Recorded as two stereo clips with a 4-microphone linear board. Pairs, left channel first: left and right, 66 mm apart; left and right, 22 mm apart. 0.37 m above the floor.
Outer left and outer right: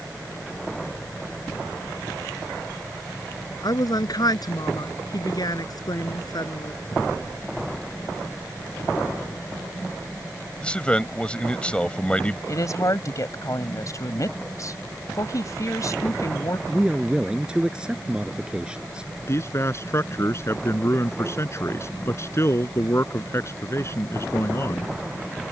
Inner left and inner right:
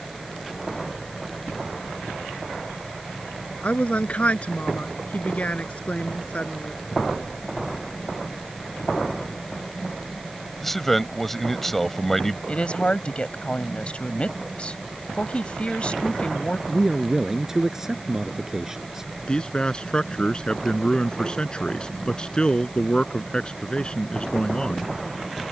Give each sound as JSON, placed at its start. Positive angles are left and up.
{"t": 3.6, "sound": "a woman speaking", "side_deg": 80}
{"t": 10.6, "sound": "a man speaking", "side_deg": 15}
{"t": 12.5, "sound": "a woman speaking", "side_deg": 60}
{"t": 16.7, "sound": "a man speaking", "side_deg": -15}
{"t": 19.3, "sound": "a man speaking", "side_deg": 45}